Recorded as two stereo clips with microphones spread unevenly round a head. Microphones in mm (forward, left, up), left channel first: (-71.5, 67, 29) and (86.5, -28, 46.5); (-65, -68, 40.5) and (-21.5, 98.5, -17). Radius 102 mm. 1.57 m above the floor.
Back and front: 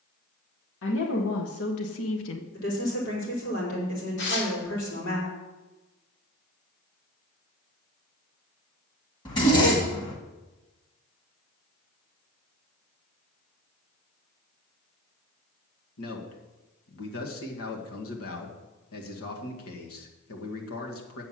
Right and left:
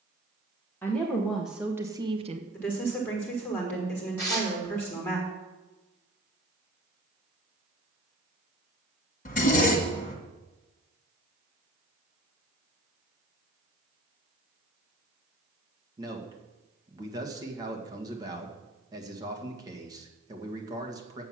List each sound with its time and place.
0.8 s a woman speaking: 175° left, 1.7 m; by 2.4 s 125° left, 1.0 m
2.5 s a woman speaking: straight behind, 5.5 m
4.2 s tearing paper: 170° right, 3 m
9.2 s a zipper: 140° right, 1.7 m
16.0 s a man speaking: 145° left, 2 m